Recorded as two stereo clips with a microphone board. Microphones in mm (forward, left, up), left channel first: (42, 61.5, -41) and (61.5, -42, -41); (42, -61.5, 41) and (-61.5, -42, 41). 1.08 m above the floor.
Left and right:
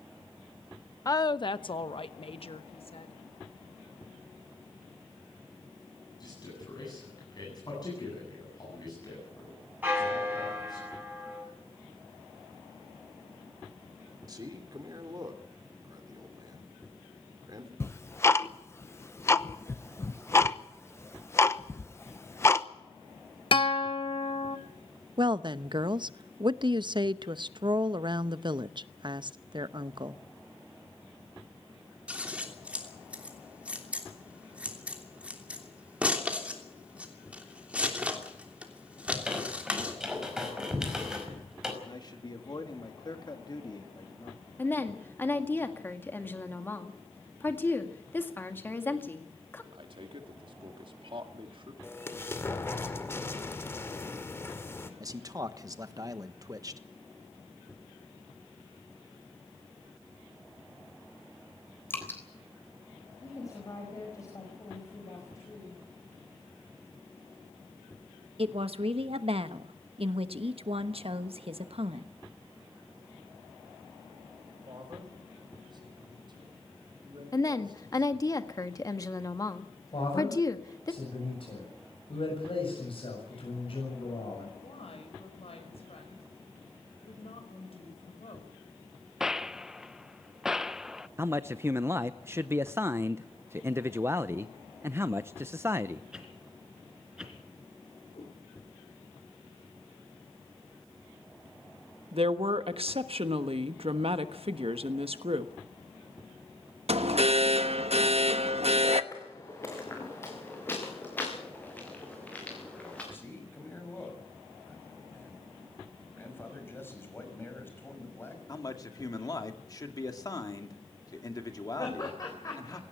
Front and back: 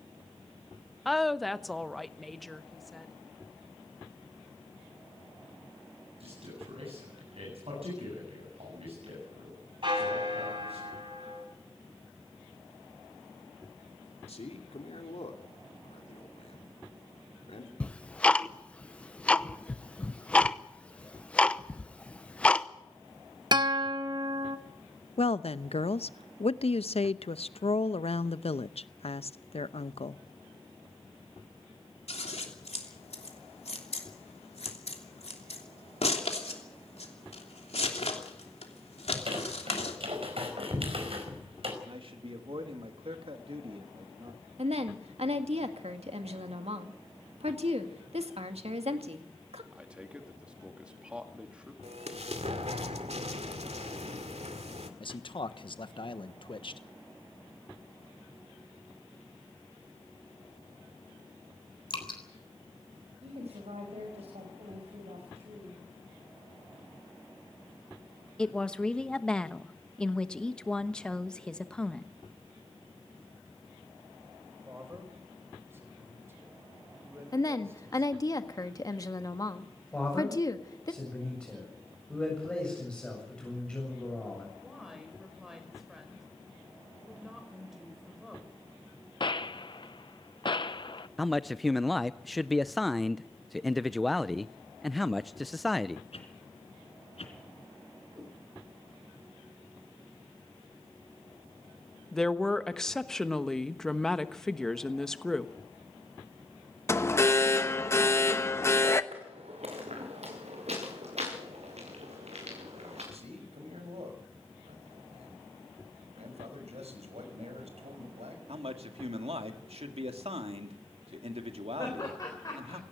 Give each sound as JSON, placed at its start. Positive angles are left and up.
{"t": 1.1, "sound": "a woman speaking", "azimuth_deg": 80, "distance_m": 0.5}
{"t": 6.2, "sound": "a man speaking", "azimuth_deg": 150, "distance_m": 9.0}
{"t": 9.8, "sound": "a bell", "azimuth_deg": -155, "distance_m": 8.5}
{"t": 14.3, "sound": "a man speaking", "azimuth_deg": -30, "distance_m": 2.5}
{"t": 17.8, "sound": "ticking", "azimuth_deg": 60, "distance_m": 0.8}
{"t": 23.5, "sound": "a guitar", "azimuth_deg": 130, "distance_m": 1.2}
{"t": 25.2, "sound": "a woman speaking", "azimuth_deg": -35, "distance_m": 0.7}
{"t": 32.1, "sound": "scissors", "azimuth_deg": 0, "distance_m": 3.0}
{"t": 39.1, "sound": "a squeak", "azimuth_deg": -165, "distance_m": 5.0}
{"t": 41.8, "sound": "a man speaking", "azimuth_deg": 145, "distance_m": 2.0}
{"t": 44.6, "sound": "a woman speaking", "azimuth_deg": 170, "distance_m": 2.0}
{"t": 49.7, "sound": "a man speaking", "azimuth_deg": -110, "distance_m": 2.5}
{"t": 51.8, "sound": "an explosion", "azimuth_deg": 165, "distance_m": 2.0}
{"t": 55.0, "sound": "a man speaking", "azimuth_deg": -35, "distance_m": 1.2}
{"t": 61.9, "sound": "dripping", "azimuth_deg": 30, "distance_m": 3.5}
{"t": 63.2, "sound": "a woman speaking", "azimuth_deg": 155, "distance_m": 5.0}
{"t": 68.4, "sound": "a woman speaking", "azimuth_deg": -90, "distance_m": 1.2}
{"t": 74.7, "sound": "a man speaking", "azimuth_deg": -125, "distance_m": 6.5}
{"t": 77.3, "sound": "a woman speaking", "azimuth_deg": 45, "distance_m": 1.4}
{"t": 79.9, "sound": "a man speaking", "azimuth_deg": 70, "distance_m": 7.5}
{"t": 84.6, "sound": "a woman speaking", "azimuth_deg": 85, "distance_m": 6.0}
{"t": 89.2, "sound": "a gunshot", "azimuth_deg": 5, "distance_m": 0.7}
{"t": 91.2, "sound": "a man speaking", "azimuth_deg": -100, "distance_m": 0.5}
{"t": 96.1, "sound": "a whoosh", "azimuth_deg": 5, "distance_m": 3.5}
{"t": 98.1, "sound": "a cat meowing", "azimuth_deg": 115, "distance_m": 8.0}
{"t": 102.1, "sound": "a woman speaking", "azimuth_deg": -95, "distance_m": 1.2}
{"t": 106.9, "sound": "an alarm", "azimuth_deg": -75, "distance_m": 1.0}
{"t": 109.1, "sound": "footsteps", "azimuth_deg": 160, "distance_m": 5.0}
{"t": 113.1, "sound": "a man speaking", "azimuth_deg": 170, "distance_m": 6.0}
{"t": 118.5, "sound": "a man speaking", "azimuth_deg": 155, "distance_m": 2.0}
{"t": 121.8, "sound": "laughter", "azimuth_deg": 45, "distance_m": 3.5}